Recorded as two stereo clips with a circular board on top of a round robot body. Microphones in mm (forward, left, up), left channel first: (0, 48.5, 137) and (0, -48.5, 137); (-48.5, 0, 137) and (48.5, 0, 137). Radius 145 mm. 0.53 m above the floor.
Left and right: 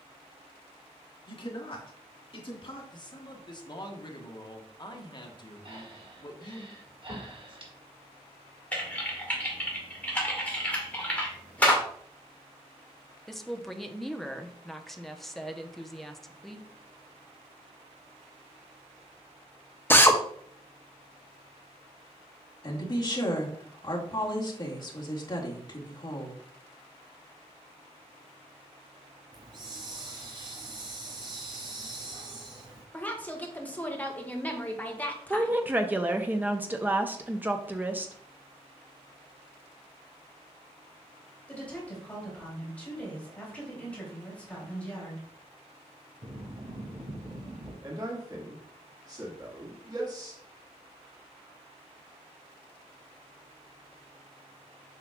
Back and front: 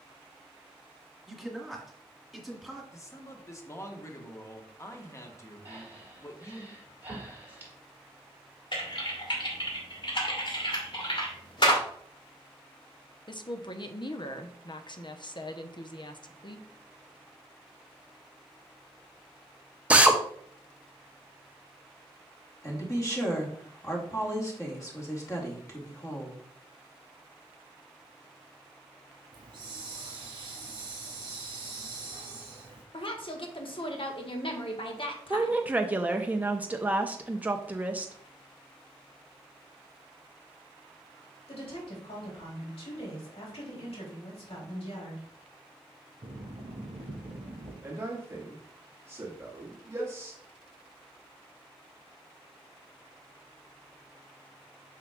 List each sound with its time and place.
1.3 s a man speaking: 90° left, 1.9 m
2.9 s a man speaking: 125° left, 1.3 m
5.7 s breathing: 70° right, 3.5 m
8.7 s typing on a keyboard: 160° left, 2 m
13.3 s a woman speaking: 175° left, 0.9 m
19.9 s a drill: 55° left, 1.0 m
22.6 s a woman speaking: 125° left, 1.8 m
29.3 s a hiss: 45° right, 1.0 m
32.9 s a woman speaking: 160° left, 1.4 m
35.3 s a woman speaking: 50° right, 0.8 m
41.5 s a woman speaking: 165° left, 3 m
46.2 s breathing: 45° right, 1.2 m
47.8 s a man speaking: 55° right, 1.6 m
50.0 s a cowbell: 140° right, 0.7 m